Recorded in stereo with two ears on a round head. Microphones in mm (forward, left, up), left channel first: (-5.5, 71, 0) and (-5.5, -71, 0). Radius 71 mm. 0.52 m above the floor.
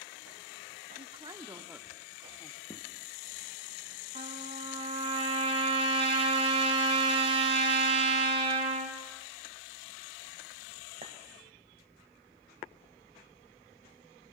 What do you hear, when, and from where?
1.0 s a woman speaking: 35° right (ahead or behind), 1.2 m; by 2.6 s 25° left (ahead or behind), 1.1 m
2.7 s footsteps: 25° left (ahead or behind), 2.5 m
4.2 s a trumpet: 40° right (ahead or behind), 2.5 m
11.0 s a clink: 40° right (ahead or behind), 2 m